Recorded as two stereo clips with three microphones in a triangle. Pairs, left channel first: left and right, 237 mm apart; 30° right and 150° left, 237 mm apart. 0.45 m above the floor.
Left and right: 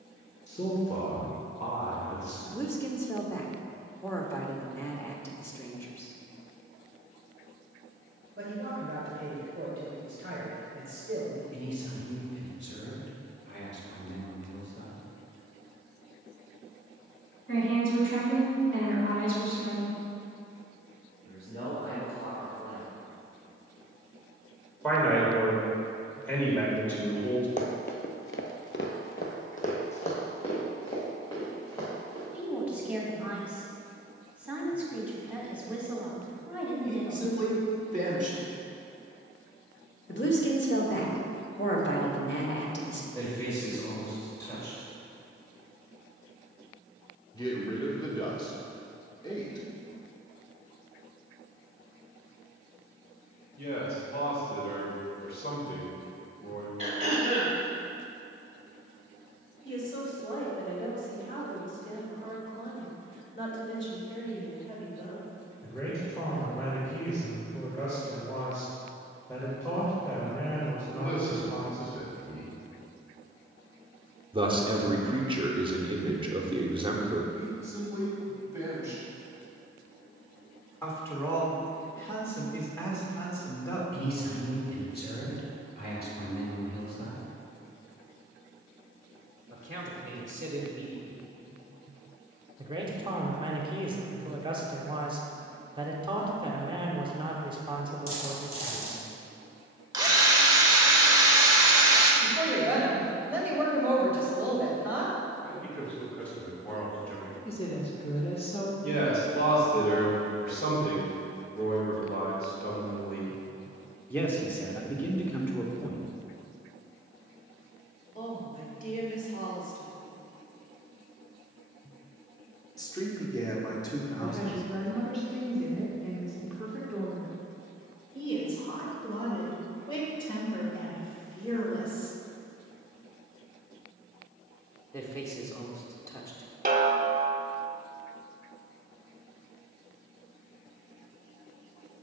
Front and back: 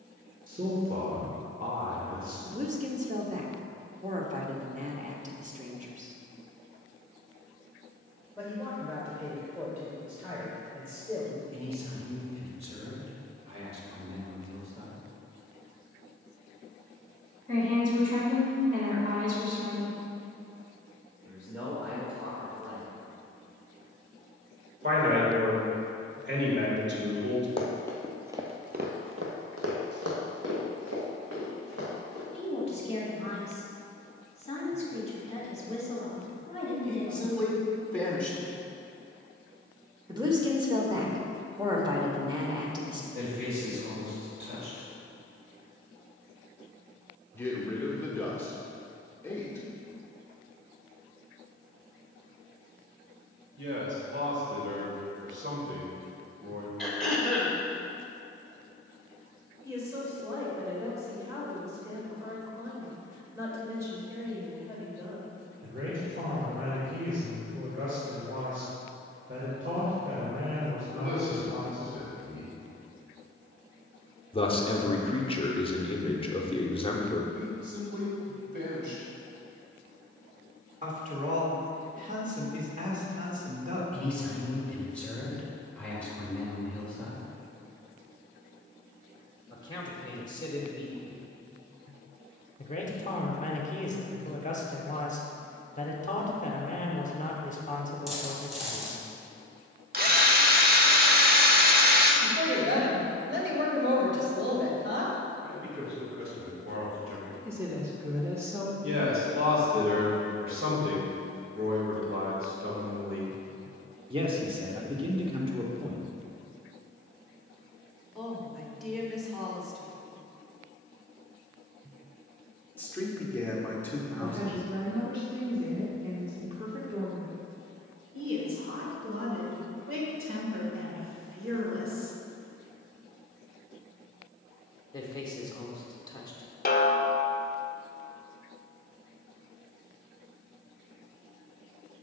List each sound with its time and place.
0.5 s a man speaking: 130° left, 1.0 m
2.5 s a woman speaking: 160° left, 0.8 m
8.4 s a man speaking: 130° right, 1.3 m
11.5 s a man speaking: 95° left, 1.5 m
17.5 s a woman speaking: 100° left, 1.6 m
21.2 s a man speaking: 70° left, 1.5 m
24.8 s a man speaking: 170° left, 1.5 m
27.6 s running footsteps: 35° left, 0.9 m; by 32.2 s 165° left, 3 m
32.3 s a woman speaking: 15° right, 1.3 m
36.8 s a woman speaking: 110° right, 1.5 m
40.1 s a woman speaking: 85° left, 1.0 m
43.1 s a man speaking: 165° left, 2.0 m
47.3 s a man speaking: 40° left, 0.9 m
53.6 s a man speaking: 130° left, 1.3 m
56.8 s throat clearing: 115° right, 1.3 m
59.6 s a woman speaking: 80° left, 1.8 m
65.6 s a man speaking: 165° left, 1.4 m
71.0 s a man speaking: 170° left, 1.3 m
74.3 s a man speaking: 55° right, 0.7 m
77.3 s a woman speaking: 165° right, 1.9 m
80.8 s a man speaking: 160° left, 1.3 m
83.9 s a man speaking: 55° left, 1.7 m
89.5 s a man speaking: 85° right, 0.9 m
92.6 s a man speaking: 40° right, 0.8 m
98.1 s a dropped coin: 60° left, 1.7 m
99.9 s a drill: 160° right, 0.8 m
102.2 s a woman speaking: 170° right, 1.7 m
105.4 s a man speaking: 175° left, 2 m
107.5 s a woman speaking: 90° left, 0.7 m
108.8 s a man speaking: 130° left, 1.9 m
114.1 s a man speaking: 155° left, 0.8 m
118.2 s a woman speaking: 60° left, 1.4 m
122.8 s a man speaking: 40° left, 0.9 m
124.2 s a woman speaking: 175° right, 1.1 m
128.1 s a woman speaking: 155° left, 1.3 m
134.9 s a man speaking: 25° left, 0.9 m
136.7 s a snare drum: 55° right, 0.6 m